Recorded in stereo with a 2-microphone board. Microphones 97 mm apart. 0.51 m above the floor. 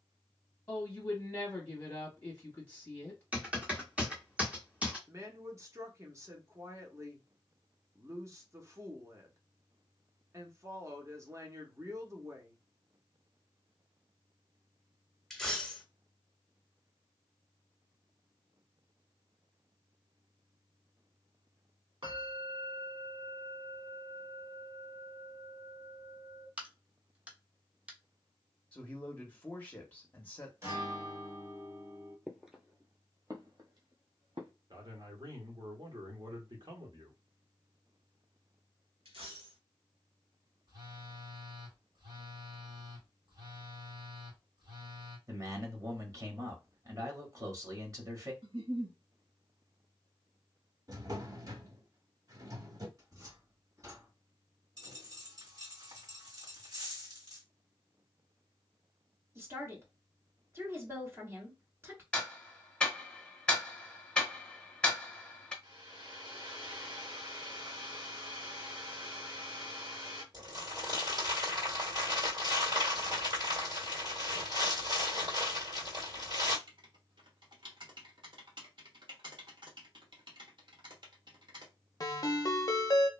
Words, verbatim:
Oh, you would never give it up if you could see it. The man who had struck him said quietly, "Loose the fool, Ed," and followed as Lanyard reeled away. So he loaded four ships and set... Dot and Irene were wondering what had become of you. The man and the woman came up, and I looked closely into their face. He started, threw his bow from him, tucked...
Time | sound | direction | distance
0.7 | a woman speaking | 20° left (ahead or behind) | 1.1 m
3.3 | typing on a keyboard | 15° right (ahead or behind) | 1.3 m
5.1 | a woman speaking | 30° right (ahead or behind) | 0.7 m
15.3 | a dropped coin | 5° left (ahead or behind) | 0.9 m
22.0 | a bell | 65° right (ahead or behind) | 1.8 m
26.6 | a crack | 15° right (ahead or behind) | 0.6 m
28.7 | a man speaking | 20° left (ahead or behind) | 0.7 m
30.6 | a guitar | 35° right (ahead or behind) | 1.5 m
32.3 | footsteps | 5° left (ahead or behind) | 0.6 m
34.7 | a man speaking | 55° right (ahead or behind) | 1.0 m
39.0 | a dropped coin | 80° right | 0.9 m
40.7 | a phone buzzing | 55° right (ahead or behind) | 1.3 m
45.3 | a man speaking | 40° right (ahead or behind) | 1.0 m
48.4 | a giggle | 70° right (ahead or behind) | 1.4 m
50.9 | a drawer | 40° right (ahead or behind) | 0.5 m
53.0 | a cupboard door | 40° right (ahead or behind) | 1.8 m
54.8 | a dropped coin | 50° right (ahead or behind) | 1.9 m
59.4 | a woman speaking | 30° right (ahead or behind) | 1.2 m
62.1 | ticking | 10° left (ahead or behind) | 0.7 m
65.6 | a hair dryer | 60° right (ahead or behind) | 1.3 m
70.3 | crumpling | 50° right (ahead or behind) | 2 m
76.7 | writing | 55° right (ahead or behind) | 1.0 m
82.0 | a ringtone | 40° left (ahead or behind) | 0.5 m